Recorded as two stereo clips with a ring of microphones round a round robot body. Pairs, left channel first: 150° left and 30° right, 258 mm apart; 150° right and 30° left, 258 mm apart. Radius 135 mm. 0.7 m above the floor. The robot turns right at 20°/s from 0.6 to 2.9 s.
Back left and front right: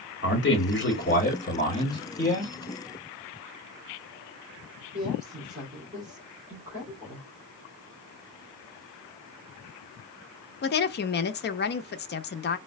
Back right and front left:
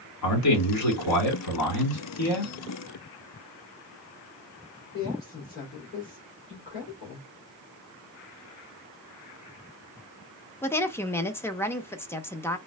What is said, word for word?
Aren't they unusually quiet for lions? He asked. The absence of it is incredible. Within a few minutes, their running footsteps had di-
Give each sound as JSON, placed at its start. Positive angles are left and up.
{"t": 0.2, "sound": "a man speaking", "azimuth_deg": -165, "distance_m": 2.0}
{"t": 4.9, "sound": "a woman speaking", "azimuth_deg": -95, "distance_m": 2.5}
{"t": 10.6, "sound": "a woman speaking", "azimuth_deg": 135, "distance_m": 0.5}